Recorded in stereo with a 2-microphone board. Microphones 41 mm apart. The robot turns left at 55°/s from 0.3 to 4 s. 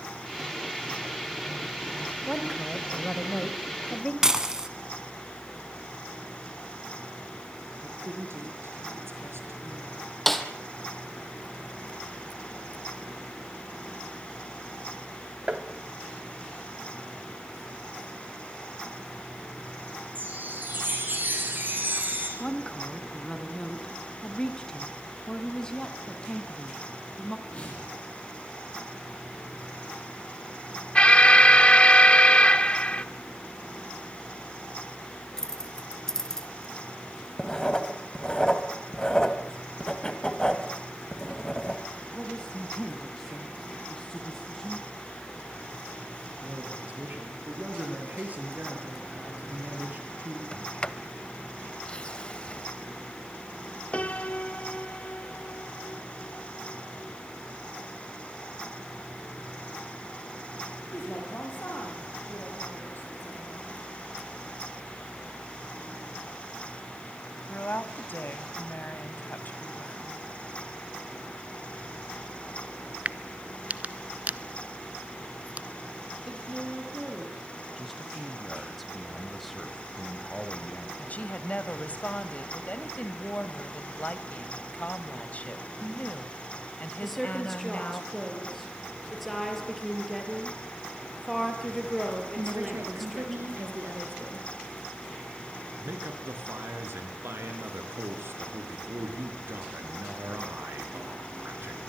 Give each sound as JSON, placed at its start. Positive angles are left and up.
{"t": 2.3, "sound": "a woman speaking", "side_deg": 5, "distance_m": 1.5}
{"t": 4.2, "sound": "dishes clattering", "side_deg": -15, "distance_m": 1.6}
{"t": 7.8, "sound": "a woman speaking", "side_deg": -75, "distance_m": 6.0}
{"t": 10.3, "sound": "a snare drum", "side_deg": 5, "distance_m": 1.7}
{"t": 15.5, "sound": "tapping", "side_deg": -25, "distance_m": 1.4}
{"t": 20.1, "sound": "a chime", "side_deg": -50, "distance_m": 4.5}
{"t": 22.4, "sound": "a woman speaking", "side_deg": 20, "distance_m": 2.5}
{"t": 27.5, "sound": "a whoosh", "side_deg": 30, "distance_m": 8.5}
{"t": 30.9, "sound": "an alarm", "side_deg": 25, "distance_m": 0.7}
{"t": 35.4, "sound": "keys jangling", "side_deg": 15, "distance_m": 3.0}
{"t": 37.4, "sound": "writing", "side_deg": 15, "distance_m": 2.0}
{"t": 42.1, "sound": "a man speaking", "side_deg": 10, "distance_m": 2.0}
{"t": 46.4, "sound": "a man speaking", "side_deg": -45, "distance_m": 5.5}
{"t": 50.5, "sound": "a sliding door", "side_deg": 25, "distance_m": 0.9}
{"t": 53.9, "sound": "a piano", "side_deg": 35, "distance_m": 0.7}
{"t": 60.9, "sound": "a woman speaking", "side_deg": 55, "distance_m": 8.0}
{"t": 67.5, "sound": "a woman speaking", "side_deg": 50, "distance_m": 1.7}
{"t": 73.0, "sound": "a crack", "side_deg": -40, "distance_m": 0.7}
{"t": 76.3, "sound": "a woman speaking", "side_deg": -20, "distance_m": 6.5}
{"t": 77.8, "sound": "a man speaking", "side_deg": 5, "distance_m": 1.5}
{"t": 81.0, "sound": "a woman speaking", "side_deg": 40, "distance_m": 1.6}
{"t": 87.0, "sound": "a woman speaking", "side_deg": 5, "distance_m": 5.0}
{"t": 92.4, "sound": "a woman speaking", "side_deg": -70, "distance_m": 4.0}
{"t": 95.8, "sound": "a man speaking", "side_deg": -70, "distance_m": 4.0}